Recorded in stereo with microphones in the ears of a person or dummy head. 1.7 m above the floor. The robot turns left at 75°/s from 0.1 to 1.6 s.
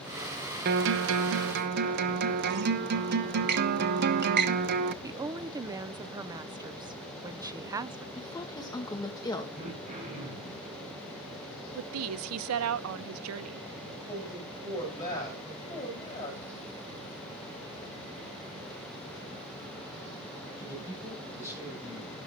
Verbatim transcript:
The only demands of her masters, when she has them. I thought his uncle looked ill. With these, he set out on his journey. Oh, poor lad, poor lad.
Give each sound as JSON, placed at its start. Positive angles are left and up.
{"t": 0.7, "sound": "a guitar", "azimuth_deg": -55, "distance_m": 0.6}
{"t": 5.0, "sound": "a woman speaking", "side_deg": -15, "distance_m": 0.6}
{"t": 8.2, "sound": "a woman speaking", "side_deg": 20, "distance_m": 2.0}
{"t": 9.6, "sound": "throat clearing", "side_deg": -40, "distance_m": 5.5}
{"t": 11.8, "sound": "a woman speaking", "side_deg": -80, "distance_m": 0.5}
{"t": 14.1, "sound": "a man speaking", "side_deg": 20, "distance_m": 8.5}
{"t": 20.6, "sound": "a man speaking", "side_deg": -10, "distance_m": 8.0}